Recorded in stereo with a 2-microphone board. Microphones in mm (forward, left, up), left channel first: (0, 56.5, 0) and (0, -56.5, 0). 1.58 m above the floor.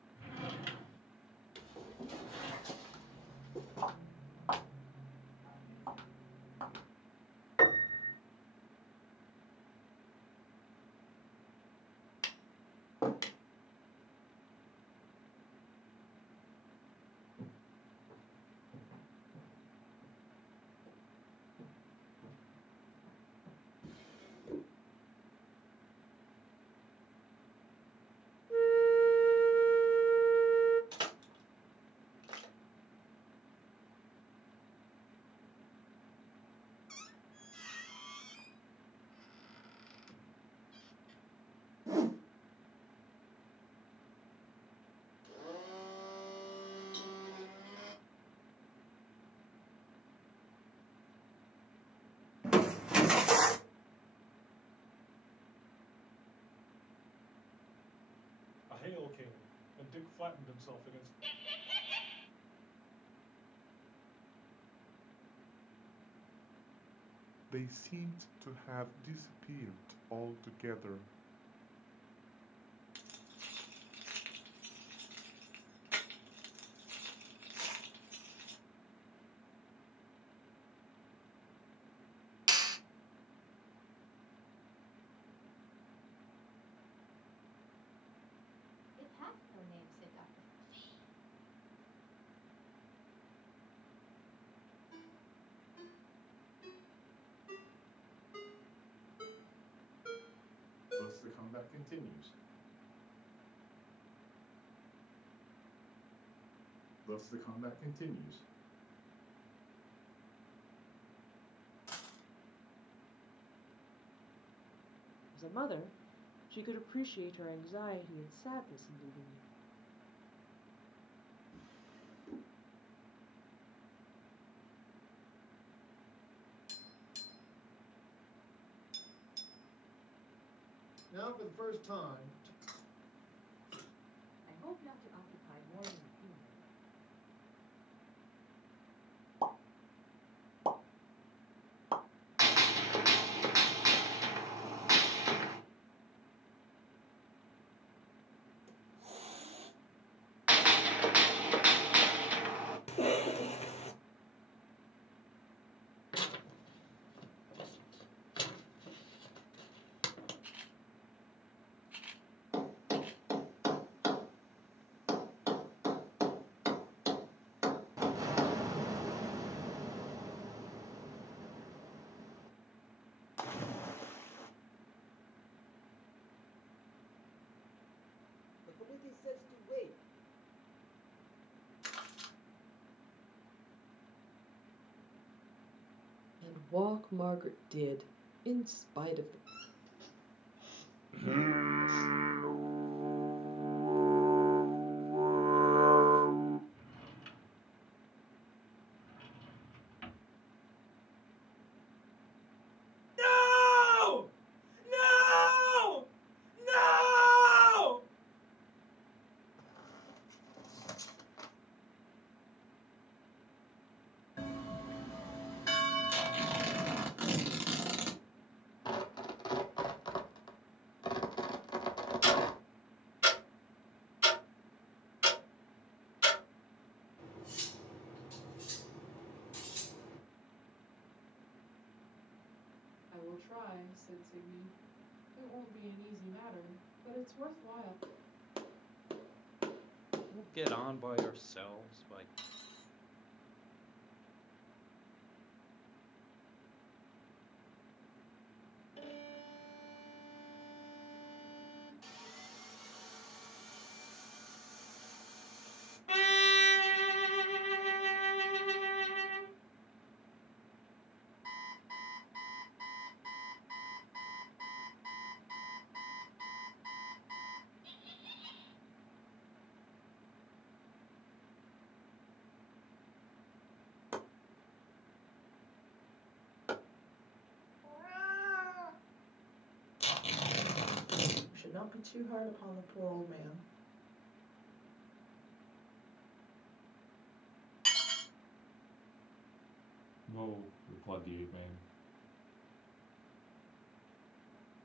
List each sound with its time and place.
0.1 s a drawer: 25° right (ahead or behind), 1.6 m
1.6 s footsteps: 10° left (ahead or behind), 2 m
2.9 s footsteps: 15° right (ahead or behind), 3.5 m
7.6 s a piano: 35° left (ahead or behind), 0.9 m
12.2 s tapping: 30° left (ahead or behind), 0.9 m
17.4 s footsteps: 25° right (ahead or behind), 1.8 m; by 23.6 s 20° right (ahead or behind), 3.5 m
23.8 s a drawer: 5° left (ahead or behind), 2 m
28.5 s a flute: 15° left (ahead or behind), 0.6 m
30.9 s crushing: 40° right (ahead or behind), 1.4 m
36.9 s a squeak: 5° left (ahead or behind), 0.6 m
41.9 s a whoosh: 30° right (ahead or behind), 0.7 m
45.2 s a blender: 10° right (ahead or behind), 3 m
46.9 s a cowbell: 15° right (ahead or behind), 2 m
52.4 s crushing: 5° right (ahead or behind), 0.9 m
58.7 s a man speaking: 5° left (ahead or behind), 2.5 m
61.2 s laughter: 5° left (ahead or behind), 0.9 m
67.5 s a man speaking: 20° right (ahead or behind), 0.6 m
73.0 s keys jangling: 20° right (ahead or behind), 0.8 m
77.6 s a dropped coin: 35° right (ahead or behind), 1.7 m
82.5 s a clap: 35° right (ahead or behind), 0.6 m
89.0 s a woman speaking: 5° right (ahead or behind), 2.5 m
90.6 s whispering: 35° right (ahead or behind), 1.2 m
94.9 s a ringtone: 10° right (ahead or behind), 3.5 m
101.0 s a man speaking: 5° right (ahead or behind), 1.5 m
107.1 s a man speaking: 30° left (ahead or behind), 1.6 m
111.9 s a dropped coin: 20° left (ahead or behind), 1.8 m
115.3 s a woman speaking: 40° left (ahead or behind), 0.5 m
121.5 s a drawer: centre (ahead or behind), 1.5 m
126.7 s tapping: 35° right (ahead or behind), 1.3 m
131.1 s a man speaking: 10° right (ahead or behind), 3 m
132.6 s chewing: 10° right (ahead or behind), 3 m
134.5 s a man speaking: 20° right (ahead or behind), 2.5 m
135.8 s a crack: 40° right (ahead or behind), 0.5 m
139.4 s a pop: 50° right (ahead or behind), 0.8 m
142.4 s a gunshot: 30° right (ahead or behind), 1.0 m
148.7 s a hiss: 65° right (ahead or behind), 0.7 m
150.5 s a gunshot: 15° right (ahead or behind), 1.0 m
152.9 s a cough: 70° left (ahead or behind), 0.7 m
156.1 s tearing paper: 40° left (ahead or behind), 0.9 m
160.4 s a camera shutter: 15° right (ahead or behind), 0.8 m
162.5 s a thud: 25° right (ahead or behind), 1.0 m
168.0 s an explosion: 30° right (ahead or behind), 0.8 m
173.4 s a splash: 20° left (ahead or behind), 0.6 m
178.7 s a man speaking: 55° left (ahead or behind), 0.7 m
181.8 s crumpling: 5° right (ahead or behind), 1.6 m
186.4 s a woman speaking: 50° right (ahead or behind), 0.6 m
189.5 s a squeak: 20° right (ahead or behind), 3.5 m
191.1 s singing: 55° right (ahead or behind), 0.5 m
196.7 s a drawer: 5° left (ahead or behind), 3 m
203.2 s a scream: 20° right (ahead or behind), 1.2 m
209.6 s a squeak: 30° left (ahead or behind), 0.5 m
214.4 s a bell: 25° left (ahead or behind), 1.5 m
216.1 s tearing paper: 20° right (ahead or behind), 1.2 m
218.8 s tearing paper: 40° left (ahead or behind), 0.6 m
222.2 s ticking: 20° right (ahead or behind), 3 m
227.2 s cutlery clinking: 15° left (ahead or behind), 2 m
233.1 s a woman speaking: 15° right (ahead or behind), 3 m
238.0 s a clap: 50° right (ahead or behind), 0.9 m
240.3 s a man speaking: 5° left (ahead or behind), 0.5 m
242.4 s cutlery clinking: 45° left (ahead or behind), 1.1 m
249.0 s a violin: 65° left (ahead or behind), 0.7 m
252.0 s sawing: centre (ahead or behind), 1.6 m
256.1 s a trumpet: 70° left (ahead or behind), 0.7 m
261.4 s an alarm clock: 15° right (ahead or behind), 2 m
267.8 s laughter: 10° right (ahead or behind), 3 m
274.1 s chopping: 20° right (ahead or behind), 1.1 m
277.8 s a cat meowing: 10° right (ahead or behind), 0.9 m
280.0 s tearing paper: 60° left (ahead or behind), 0.8 m
281.5 s a woman speaking: 20° right (ahead or behind), 2 m
287.9 s dishes clattering: 5° left (ahead or behind), 0.7 m
290.3 s a man speaking: 60° left (ahead or behind), 0.9 m